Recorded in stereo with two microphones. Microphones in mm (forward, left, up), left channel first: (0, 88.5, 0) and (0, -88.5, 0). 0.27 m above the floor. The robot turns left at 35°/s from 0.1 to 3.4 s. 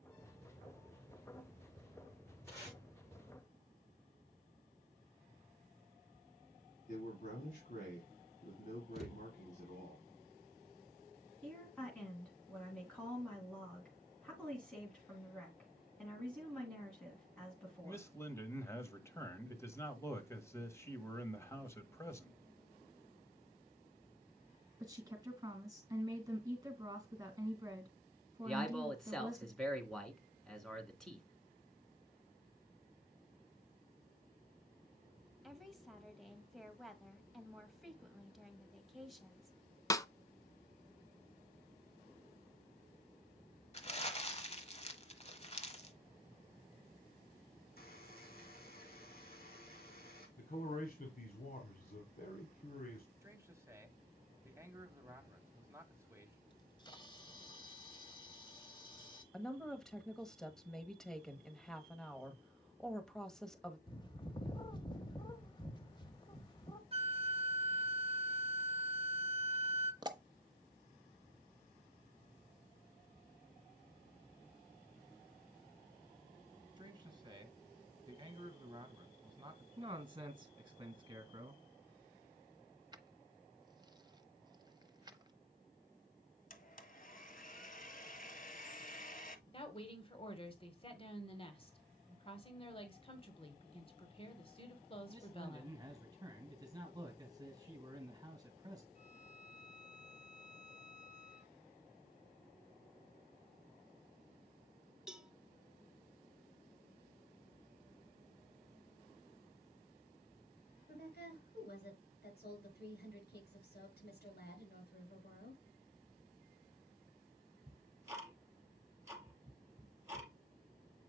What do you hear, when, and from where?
2.5 s tape being pulled: 15° left (ahead or behind), 6 m; by 2.8 s 25° left (ahead or behind), 6 m
6.9 s a man speaking: 50° left (ahead or behind), 3 m
8.9 s a thud: centre (ahead or behind), 3 m
11.4 s a woman speaking: 5° left (ahead or behind), 2.5 m
17.8 s a man speaking: 15° left (ahead or behind), 1.4 m
24.8 s a woman speaking: 20° right (ahead or behind), 3 m
28.4 s a man speaking: centre (ahead or behind), 2.5 m
35.4 s a woman speaking: centre (ahead or behind), 1.6 m
39.9 s a snare drum: 20° left (ahead or behind), 0.5 m
43.7 s crumpling: 35° left (ahead or behind), 1.2 m
47.8 s a buzzer: 60° left (ahead or behind), 5.5 m
50.4 s a man speaking: 55° left (ahead or behind), 1.7 m
53.2 s a man speaking: 15° right (ahead or behind), 1.5 m
56.5 s a camera shutter: 25° left (ahead or behind), 1.3 m
59.3 s a woman speaking: 5° left (ahead or behind), 1.2 m
63.9 s a bird: 25° left (ahead or behind), 1.0 m
66.9 s a flute: 35° right (ahead or behind), 0.6 m
70.0 s a pop: 25° right (ahead or behind), 0.9 m
76.8 s a man speaking: 25° right (ahead or behind), 2.0 m
79.8 s a man speaking: 30° right (ahead or behind), 2 m
82.9 s keys jangling: 25° right (ahead or behind), 0.8 m
86.5 s a blender: 55° left (ahead or behind), 0.9 m
89.5 s a woman speaking: 35° left (ahead or behind), 1.5 m
95.1 s a man speaking: 25° right (ahead or behind), 2.5 m
99.0 s a violin: 45° left (ahead or behind), 4 m
105.1 s a cowbell: 5° right (ahead or behind), 0.9 m
110.9 s a woman speaking: 70° left (ahead or behind), 5 m
117.7 s ticking: 15° right (ahead or behind), 2.5 m